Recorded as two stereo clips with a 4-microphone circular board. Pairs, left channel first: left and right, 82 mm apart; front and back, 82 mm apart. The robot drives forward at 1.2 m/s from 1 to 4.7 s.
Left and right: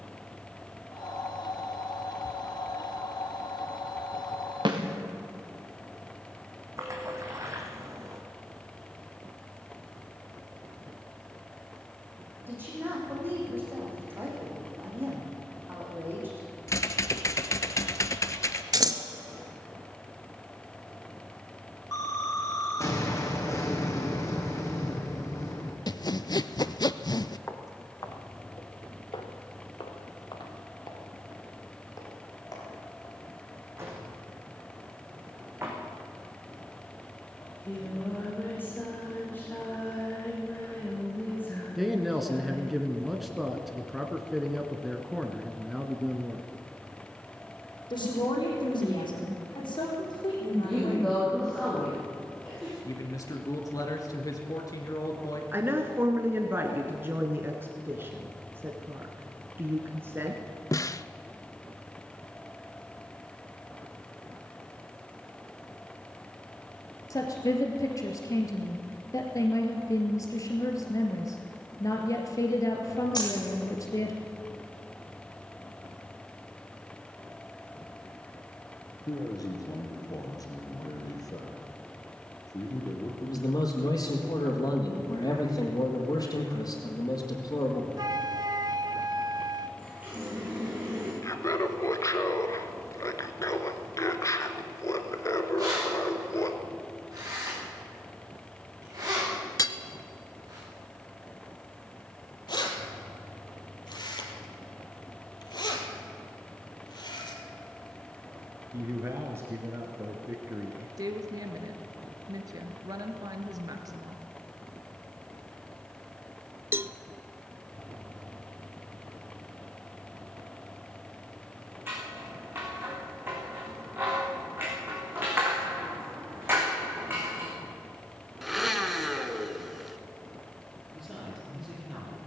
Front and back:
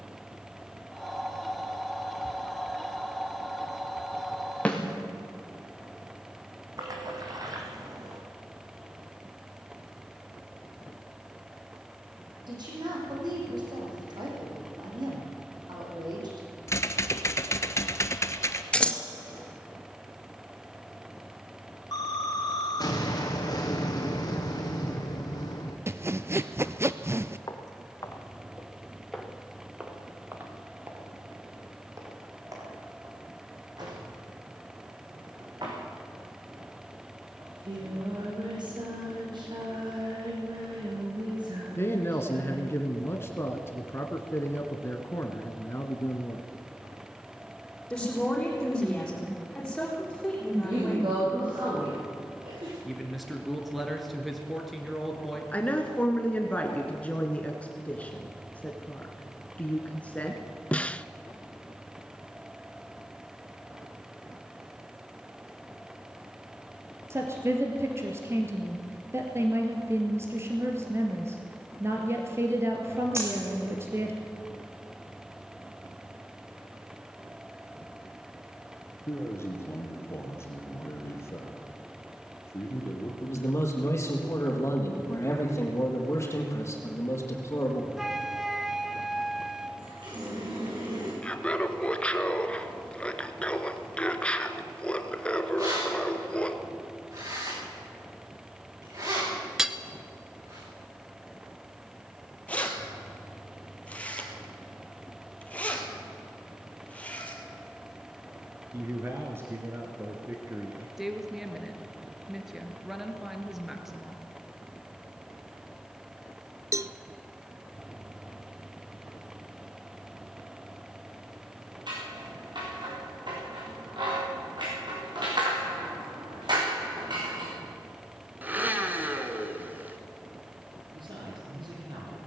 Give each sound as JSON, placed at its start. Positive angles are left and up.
{"t": 4.7, "sound": "a snare drum", "azimuth_deg": -75, "distance_m": 3.5}
{"t": 6.8, "sound": "a splash", "azimuth_deg": -140, "distance_m": 2.5}
{"t": 12.5, "sound": "a woman speaking", "azimuth_deg": -155, "distance_m": 7.0}
{"t": 16.7, "sound": "typing on a keyboard", "azimuth_deg": 50, "distance_m": 1.0}
{"t": 18.7, "sound": "scissors", "azimuth_deg": -75, "distance_m": 1.4}
{"t": 21.9, "sound": "an explosion", "azimuth_deg": 40, "distance_m": 3.0}
{"t": 25.9, "sound": "sawing", "azimuth_deg": 125, "distance_m": 0.6}
{"t": 27.5, "sound": "footsteps", "azimuth_deg": 40, "distance_m": 2.5}
{"t": 33.8, "sound": "a drawer", "azimuth_deg": -150, "distance_m": 4.5}
{"t": 37.4, "sound": "singing", "azimuth_deg": 155, "distance_m": 4.5}
{"t": 41.8, "sound": "a man speaking", "azimuth_deg": -5, "distance_m": 1.4}
{"t": 47.9, "sound": "a woman speaking", "azimuth_deg": 80, "distance_m": 7.0}
{"t": 50.6, "sound": "a woman speaking", "azimuth_deg": 175, "distance_m": 5.5}
{"t": 52.8, "sound": "a man speaking", "azimuth_deg": 95, "distance_m": 2.5}
{"t": 55.5, "sound": "a woman speaking", "azimuth_deg": -60, "distance_m": 1.5}
{"t": 60.7, "sound": "a snare drum", "azimuth_deg": 70, "distance_m": 0.5}
{"t": 67.1, "sound": "a woman speaking", "azimuth_deg": 130, "distance_m": 2.0}
{"t": 73.2, "sound": "a dropped coin", "azimuth_deg": 125, "distance_m": 6.0}
{"t": 79.1, "sound": "a man speaking", "azimuth_deg": 55, "distance_m": 3.5}
{"t": 83.2, "sound": "a man speaking", "azimuth_deg": 60, "distance_m": 4.0}
{"t": 88.0, "sound": "a flute", "azimuth_deg": -95, "distance_m": 0.5}
{"t": 89.8, "sound": "a running tap", "azimuth_deg": -160, "distance_m": 7.0}
{"t": 91.2, "sound": "laughter", "azimuth_deg": 70, "distance_m": 1.5}
{"t": 95.6, "sound": "keys jangling", "azimuth_deg": -135, "distance_m": 8.5}
{"t": 99.6, "sound": "hammering", "azimuth_deg": 100, "distance_m": 0.8}
{"t": 102.5, "sound": "keys jangling", "azimuth_deg": 75, "distance_m": 2.5}
{"t": 108.7, "sound": "a man speaking", "azimuth_deg": -135, "distance_m": 1.6}
{"t": 111.0, "sound": "a woman speaking", "azimuth_deg": -95, "distance_m": 2.0}
{"t": 116.7, "sound": "a cowbell", "azimuth_deg": -145, "distance_m": 0.6}
{"t": 121.9, "sound": "scissors", "azimuth_deg": -155, "distance_m": 5.5}
{"t": 128.4, "sound": "a blender", "azimuth_deg": -175, "distance_m": 1.6}
{"t": 130.9, "sound": "a man speaking", "azimuth_deg": -175, "distance_m": 5.5}